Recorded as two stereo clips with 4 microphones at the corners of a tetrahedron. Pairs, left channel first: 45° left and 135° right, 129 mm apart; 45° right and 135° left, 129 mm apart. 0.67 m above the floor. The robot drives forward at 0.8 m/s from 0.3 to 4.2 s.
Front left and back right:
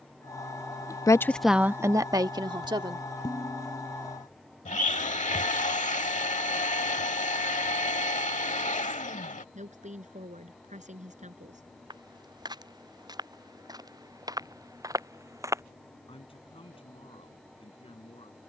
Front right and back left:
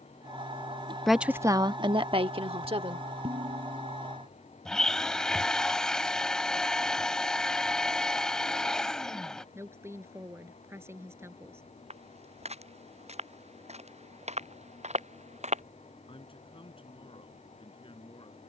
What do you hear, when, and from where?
1.1 s a woman speaking: 40° left; by 3.1 s 175° left
3.2 s dishes clattering: 105° left; by 3.9 s 110° left
4.7 s a blender: 40° left
9.6 s a woman speaking: 155° right
11.9 s footsteps: 170° left; by 15.6 s 160° left
16.1 s a man speaking: straight ahead